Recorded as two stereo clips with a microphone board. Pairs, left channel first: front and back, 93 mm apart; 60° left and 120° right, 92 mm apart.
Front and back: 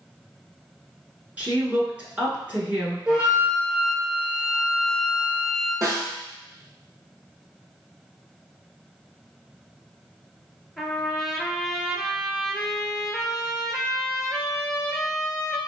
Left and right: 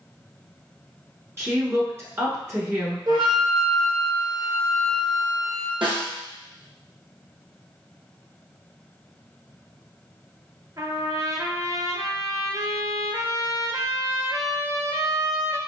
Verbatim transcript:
She looked up to him.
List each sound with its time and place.
1.4 s a woman speaking: 125° right, 1.2 m
3.1 s a flute: 100° right, 1.5 m
5.8 s a snare drum: 130° right, 1.5 m
10.8 s a trumpet: 90° right, 0.9 m